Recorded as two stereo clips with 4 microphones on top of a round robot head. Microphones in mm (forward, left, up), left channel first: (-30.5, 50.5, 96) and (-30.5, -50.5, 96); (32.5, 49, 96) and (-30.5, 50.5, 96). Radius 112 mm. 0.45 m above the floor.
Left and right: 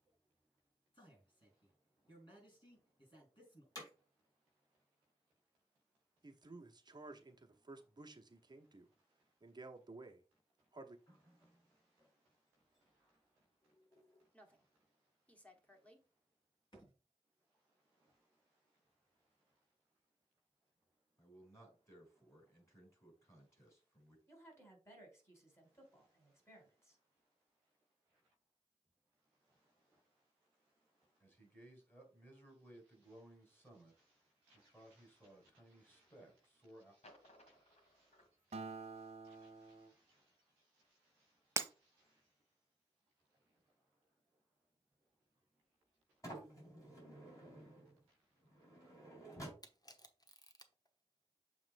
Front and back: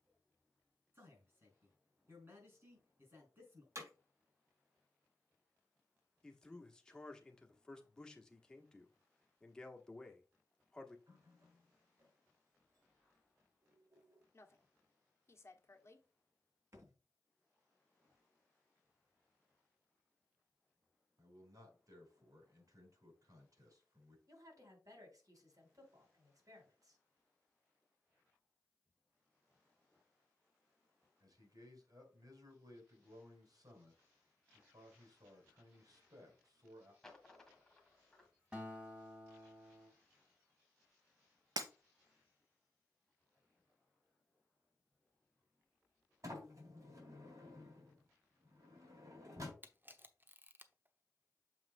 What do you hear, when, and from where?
0.9 s a man speaking: 130° left, 4.5 m
3.8 s hammering: 140° left, 3.5 m
6.2 s a man speaking: 75° right, 1.2 m
11.1 s a running tap: 145° left, 5 m
14.3 s a woman speaking: 20° left, 1.4 m
16.7 s a thud: 135° left, 3 m
21.2 s a man speaking: 150° left, 4.5 m
24.3 s a woman speaking: 155° left, 3.5 m
31.2 s a man speaking: 160° left, 3 m
37.0 s a dropped coin: 80° left, 1.8 m
38.5 s a guitar: 100° right, 1.1 m
41.6 s breaking glass: 155° right, 0.6 m
46.2 s a sliding door: 145° left, 3.5 m
49.6 s a camera shutter: 130° left, 1.0 m